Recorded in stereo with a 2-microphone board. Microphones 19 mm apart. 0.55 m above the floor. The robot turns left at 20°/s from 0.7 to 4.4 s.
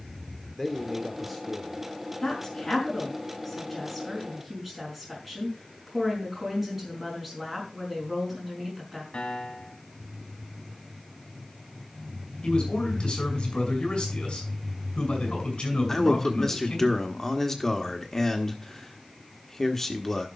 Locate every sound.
0.6 s a man speaking: 10° left (ahead or behind), 1.1 m; by 1.9 s 10° right (ahead or behind), 1.1 m
2.2 s a woman speaking: 40° left, 4.5 m; by 9.0 s 5° right, 4.5 m
9.1 s a piano: 60° left (ahead or behind), 2.0 m
12.4 s a man speaking: 50° left (ahead or behind), 5.5 m
15.9 s a man speaking: 20° left (ahead or behind), 1.3 m